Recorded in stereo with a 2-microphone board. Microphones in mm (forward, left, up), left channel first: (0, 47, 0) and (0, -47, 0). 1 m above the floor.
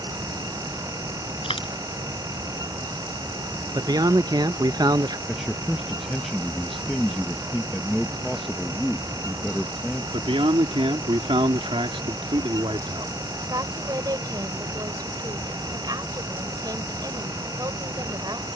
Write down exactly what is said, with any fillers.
But beyond the camp, we found that... That's your first attention to these things, you would think that no possible route could be better planted. But beyond the camp, we found the tracks completely wiped out. Back to where they came, the boys retreated, and after them came the enemy, pelting them without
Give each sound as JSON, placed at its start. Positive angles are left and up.
{"t": 1.4, "sound": "a dropped coin", "side_deg": 70}
{"t": 3.8, "sound": "a man speaking", "side_deg": -45}
{"t": 5.3, "sound": "a man speaking", "side_deg": 0}
{"t": 10.1, "sound": "a man speaking", "side_deg": -80}
{"t": 13.5, "sound": "a woman speaking", "side_deg": -45}